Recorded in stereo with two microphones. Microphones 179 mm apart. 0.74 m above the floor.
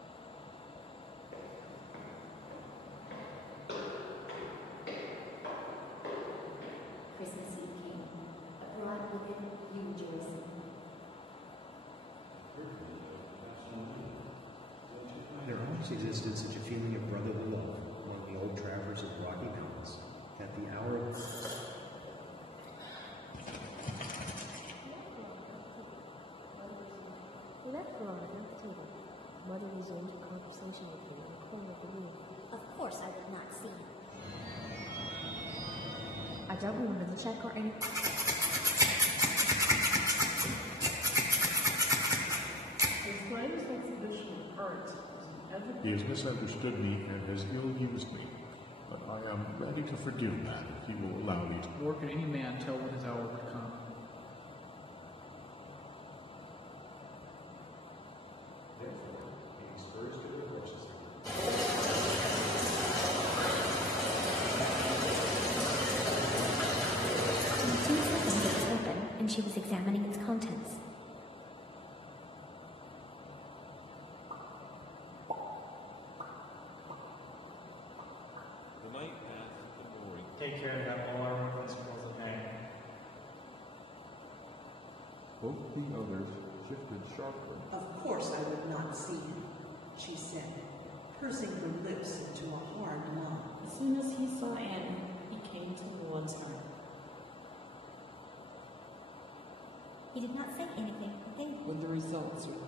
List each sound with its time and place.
1.3 s footsteps: 50° left (ahead or behind), 1.8 m; by 6.8 s 75° left (ahead or behind), 6 m
7.1 s a woman speaking: 65° left (ahead or behind), 2.5 m
12.3 s a man speaking: 55° right (ahead or behind), 2 m
15.4 s a man speaking: 65° right (ahead or behind), 0.9 m
21.1 s a gasp: 20° left (ahead or behind), 1.5 m
23.3 s crumpling: 50° left (ahead or behind), 0.7 m
24.8 s a woman speaking: 25° right (ahead or behind), 1.0 m
27.6 s a woman speaking: 20° right (ahead or behind), 0.6 m
32.5 s a woman speaking: 30° left (ahead or behind), 0.6 m
34.0 s a phone ringing: 75° right (ahead or behind), 1.8 m
36.5 s a woman speaking: 15° right (ahead or behind), 0.5 m
37.8 s scissors: 20° right (ahead or behind), 0.7 m
43.0 s a woman speaking: 15° right (ahead or behind), 1.3 m
45.8 s a man speaking: 25° left (ahead or behind), 0.6 m
51.8 s a man speaking: centre (ahead or behind), 0.6 m
58.7 s a man speaking: 70° left (ahead or behind), 3 m
61.2 s dripping: 25° left (ahead or behind), 3.5 m
67.6 s a woman speaking: centre (ahead or behind), 0.7 m
74.3 s a pop: 45° right (ahead or behind), 1.0 m
78.8 s a man speaking: 40° left (ahead or behind), 0.6 m
80.4 s a man speaking: 25° left (ahead or behind), 1.3 m
85.4 s a man speaking: 20° right (ahead or behind), 0.5 m
87.7 s a woman speaking: 60° right (ahead or behind), 1.2 m
93.6 s a woman speaking: 40° right (ahead or behind), 1.1 m
100.2 s a woman speaking: 30° left (ahead or behind), 0.7 m
101.7 s a woman speaking: 40° right (ahead or behind), 0.7 m